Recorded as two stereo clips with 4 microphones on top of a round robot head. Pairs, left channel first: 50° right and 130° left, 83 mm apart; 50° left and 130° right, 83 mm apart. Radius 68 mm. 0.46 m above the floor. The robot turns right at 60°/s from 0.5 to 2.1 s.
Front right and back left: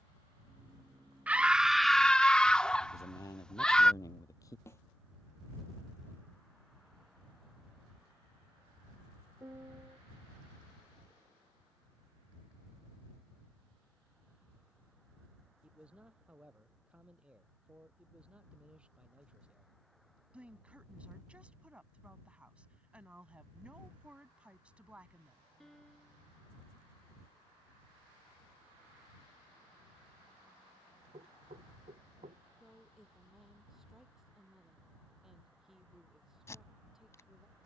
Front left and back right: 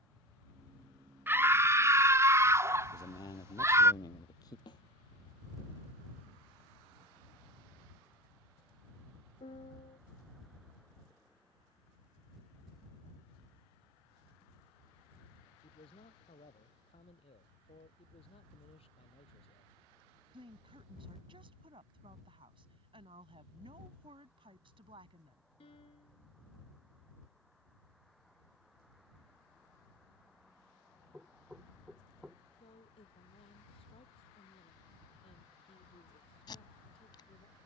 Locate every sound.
1.3 s a scream: 170° right; by 3.9 s 120° right
2.9 s a man speaking: 5° left
4.7 s a snare drum: 10° left
9.4 s a piano: 65° left
15.6 s a man speaking: 50° left
20.3 s a woman speaking: 155° right
25.6 s a piano: 35° left
31.1 s knocking: 145° left
32.6 s a woman speaking: 45° left
36.5 s tape being pulled: 10° left